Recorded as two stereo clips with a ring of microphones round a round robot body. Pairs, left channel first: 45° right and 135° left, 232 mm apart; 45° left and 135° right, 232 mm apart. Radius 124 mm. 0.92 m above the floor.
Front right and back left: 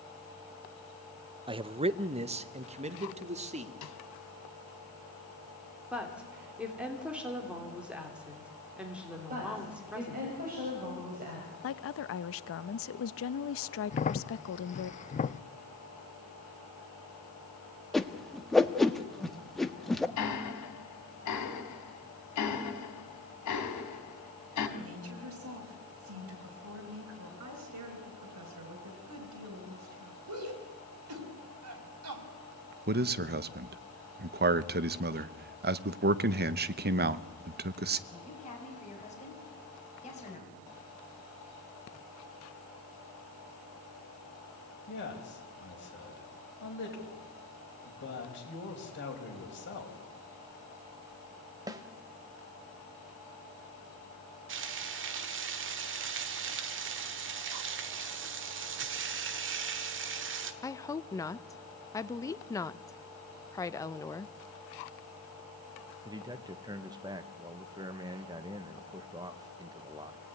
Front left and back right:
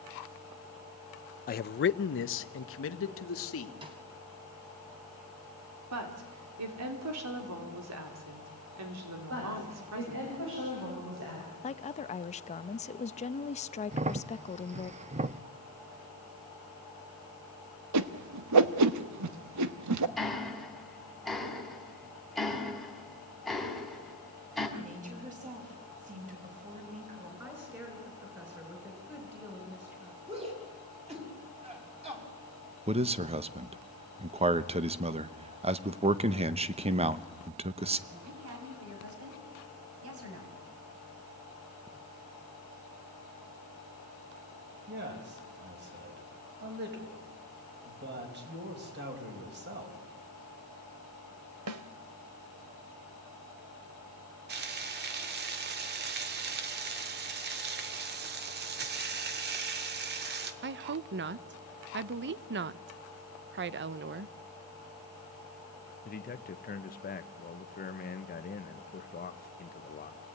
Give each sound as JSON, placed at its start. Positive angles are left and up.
{"t": 1.5, "sound": "a man speaking", "azimuth_deg": 75, "distance_m": 0.5}
{"t": 3.8, "sound": "a snare drum", "azimuth_deg": -65, "distance_m": 2.5}
{"t": 5.9, "sound": "a woman speaking", "azimuth_deg": -140, "distance_m": 3.5}
{"t": 9.3, "sound": "a woman speaking", "azimuth_deg": -170, "distance_m": 6.0}
{"t": 11.6, "sound": "a woman speaking", "azimuth_deg": -15, "distance_m": 0.7}
{"t": 13.9, "sound": "a crack", "azimuth_deg": -90, "distance_m": 0.7}
{"t": 17.9, "sound": "a whoosh", "azimuth_deg": -135, "distance_m": 1.1}
{"t": 20.2, "sound": "ticking", "azimuth_deg": -45, "distance_m": 3.0}
{"t": 24.8, "sound": "a woman speaking", "azimuth_deg": 165, "distance_m": 5.5}
{"t": 27.4, "sound": "a woman speaking", "azimuth_deg": 145, "distance_m": 5.0}
{"t": 30.3, "sound": "a shout", "azimuth_deg": 160, "distance_m": 5.5}
{"t": 32.9, "sound": "a man speaking", "azimuth_deg": 165, "distance_m": 0.9}
{"t": 38.1, "sound": "a woman speaking", "azimuth_deg": -105, "distance_m": 6.5}
{"t": 44.9, "sound": "a man speaking", "azimuth_deg": -90, "distance_m": 5.0}
{"t": 51.7, "sound": "a snare drum", "azimuth_deg": -150, "distance_m": 1.1}
{"t": 54.5, "sound": "frying", "azimuth_deg": 175, "distance_m": 1.5}
{"t": 60.6, "sound": "a woman speaking", "azimuth_deg": -120, "distance_m": 0.6}
{"t": 66.0, "sound": "a man speaking", "azimuth_deg": 70, "distance_m": 1.1}